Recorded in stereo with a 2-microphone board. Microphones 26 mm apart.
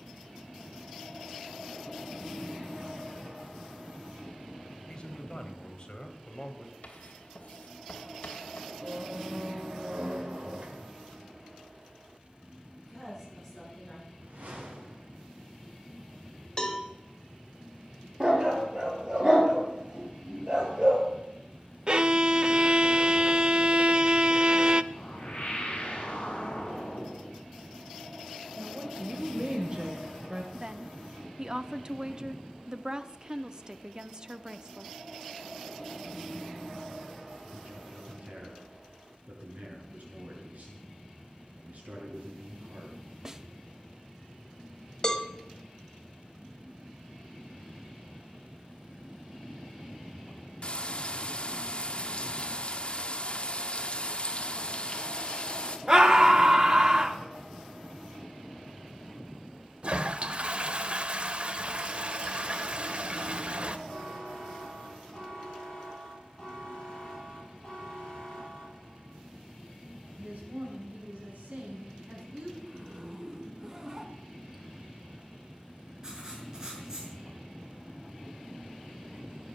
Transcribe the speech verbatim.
These are the dining room, sir, along with... Yes, Mister Here. He offered to wager the brass candlestick against her bracelet. But the mare was nowhere to be seen. We started with an even heart. There's one who is as sane as you.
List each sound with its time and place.
4.9 s a man speaking: 30° left (ahead or behind), 2.5 m
6.8 s writing: 50° left (ahead or behind), 2.5 m
8.8 s a squeak: 55° right (ahead or behind), 1.6 m
12.8 s a woman speaking: centre (ahead or behind), 7.5 m
14.2 s a whoosh: 75° right (ahead or behind), 5.5 m
16.6 s a cowbell: 20° left (ahead or behind), 2 m
18.2 s a dog barking: 30° right (ahead or behind), 5 m
21.9 s a violin: 35° right (ahead or behind), 0.6 m
24.9 s a whoosh: 45° left (ahead or behind), 6.5 m
28.6 s a woman speaking: 35° right (ahead or behind), 2.0 m
30.5 s a woman speaking: 30° right (ahead or behind), 0.8 m
37.5 s a man speaking: 65° right (ahead or behind), 7 m
43.2 s a snare drum: 20° right (ahead or behind), 0.8 m
45.0 s a cowbell: 30° left (ahead or behind), 1.3 m
50.6 s frying: 40° left (ahead or behind), 1.1 m
55.9 s a scream: 30° right (ahead or behind), 1.5 m
59.8 s a toilet flushing: 45° right (ahead or behind), 0.7 m
63.9 s a buzzer: 25° left (ahead or behind), 9.5 m
70.1 s a woman speaking: 65° right (ahead or behind), 5.5 m
72.6 s a zipper: 15° right (ahead or behind), 2 m
76.0 s writing: 25° right (ahead or behind), 6.5 m